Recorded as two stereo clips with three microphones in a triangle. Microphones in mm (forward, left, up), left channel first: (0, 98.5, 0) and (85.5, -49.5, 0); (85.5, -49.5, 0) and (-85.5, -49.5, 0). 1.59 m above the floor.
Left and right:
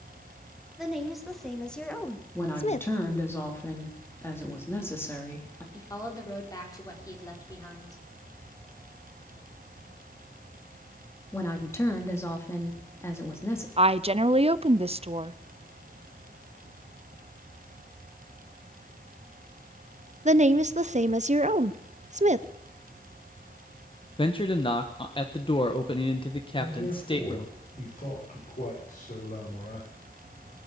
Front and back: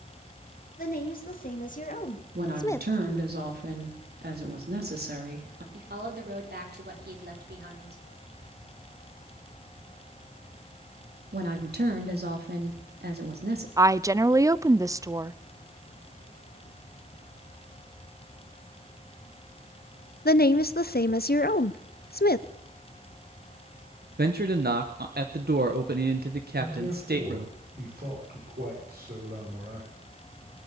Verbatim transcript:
The name is the same as your own. When Smith. I returned as often as it was necessary. He followed the road back to what he'd left behind. When I returned as often as it was necessary. I generally opened this door. The name is the same as your own. Smith. Ventured a knock at the door opening into the captain's stateroom.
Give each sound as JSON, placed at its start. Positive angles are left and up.
{"t": 0.8, "sound": "a woman speaking", "azimuth_deg": 25, "distance_m": 3.5}
{"t": 2.4, "sound": "a woman speaking", "azimuth_deg": -165, "distance_m": 3.5}
{"t": 5.7, "sound": "a woman speaking", "azimuth_deg": -170, "distance_m": 4.0}
{"t": 11.3, "sound": "a woman speaking", "azimuth_deg": -165, "distance_m": 3.0}
{"t": 13.8, "sound": "a woman speaking", "azimuth_deg": -110, "distance_m": 0.5}
{"t": 20.2, "sound": "a woman speaking", "azimuth_deg": -15, "distance_m": 0.7}
{"t": 24.2, "sound": "a man speaking", "azimuth_deg": 175, "distance_m": 1.0}
{"t": 26.6, "sound": "a man speaking", "azimuth_deg": 160, "distance_m": 7.0}